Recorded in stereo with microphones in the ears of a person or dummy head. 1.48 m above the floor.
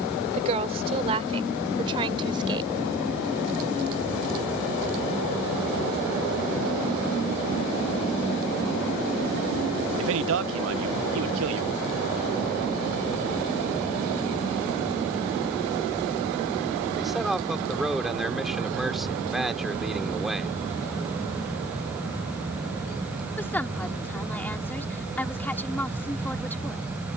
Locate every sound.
0.3 s a woman speaking: 35° right (ahead or behind); by 2.7 s 25° right (ahead or behind)
10.0 s a man speaking: 75° right (ahead or behind)
16.9 s a man speaking: centre (ahead or behind)
23.4 s a woman speaking: 10° left (ahead or behind)